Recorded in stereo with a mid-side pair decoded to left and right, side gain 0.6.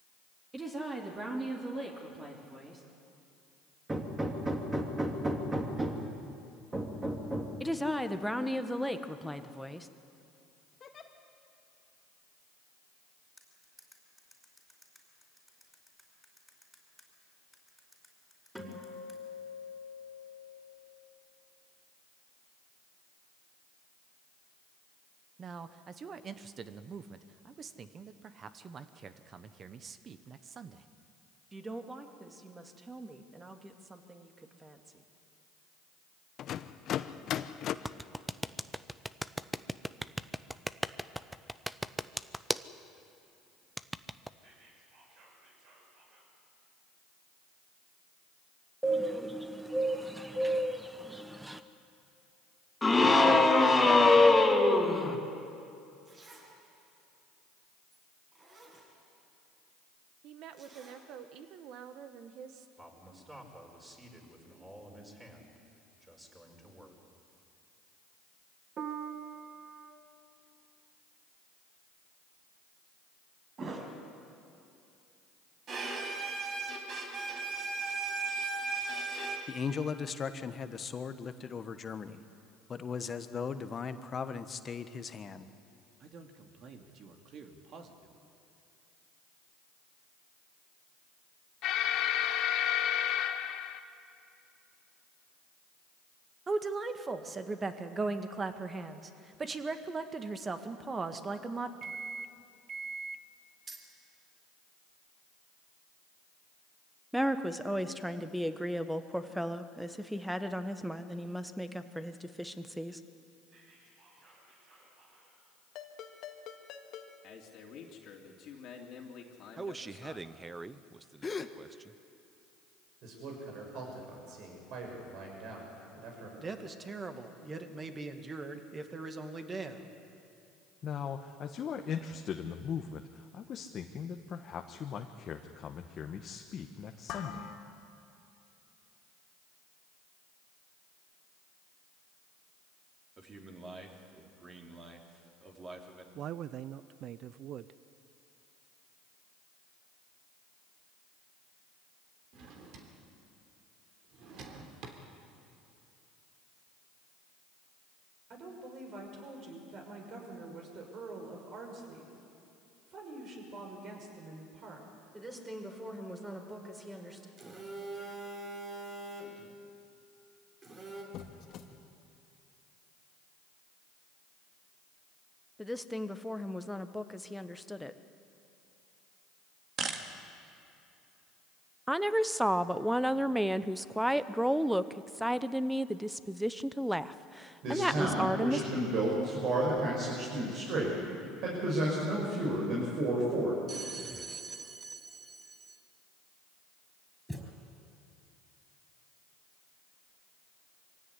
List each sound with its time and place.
0.5 s a woman speaking: 20° right, 2.5 m; by 2.8 s 25° right, 4 m
3.9 s hammering: 20° right, 2.5 m
7.6 s a woman speaking: straight ahead, 1.5 m
10.8 s a giggle: 40° left, 2 m
13.4 s cutlery clinking: straight ahead, 5 m
18.6 s a guitar: 5° right, 5 m
25.4 s a man speaking: 40° right, 1.0 m
31.5 s a woman speaking: 20° right, 2 m
36.4 s a rattle: 55° left, 0.8 m
37.9 s a clap: 5° right, 0.7 m
44.4 s whispering: 60° right, 7.5 m
48.8 s a bird: 10° right, 1.1 m
52.8 s a scream: 15° left, 3 m
56.0 s a zipper: 35° right, 8.5 m
60.2 s a woman speaking: 60° right, 1.5 m
62.8 s a man speaking: 10° right, 5 m
68.8 s a piano: 45° right, 1.8 m
73.6 s a thud: 45° right, 5 m
75.7 s a violin: 45° right, 5 m
79.5 s a man speaking: 35° left, 1.3 m
86.0 s a man speaking: 55° right, 2.5 m
91.6 s an alarm: 60° left, 1.2 m
96.5 s a woman speaking: 25° right, 1.8 m
101.8 s a microwave: 40° right, 0.8 m
103.7 s keys jangling: 35° right, 3.5 m
107.1 s a woman speaking: 5° right, 1.3 m
113.5 s whispering: 45° right, 9 m
115.8 s a ringtone: 60° left, 1.8 m
117.2 s a man speaking: 55° left, 3 m
119.6 s a man speaking: 20° right, 0.9 m
121.2 s a gasp: 25° left, 1.2 m
123.0 s a man speaking: 65° right, 6.5 m
126.4 s a man speaking: 30° right, 2 m
130.8 s a man speaking: 45° left, 1.2 m
137.1 s dishes clattering: 60° left, 2.5 m
143.2 s a man speaking: 30° right, 3.5 m
146.2 s a man speaking: 55° right, 0.6 m
152.3 s a drawer: 60° right, 3 m
158.3 s a woman speaking: 50° right, 6 m
165.1 s a woman speaking: 15° right, 4.5 m
167.4 s a phone buzzing: 35° right, 4 m
171.1 s a squeak: 60° left, 1.8 m
175.6 s a woman speaking: 5° left, 1.2 m
179.8 s a camera shutter: 50° right, 1.9 m
181.9 s a woman speaking: 5° right, 0.9 m
187.6 s a man speaking: 60° right, 6 m
193.7 s a bell: 25° right, 1.0 m
197.3 s a thud: straight ahead, 5 m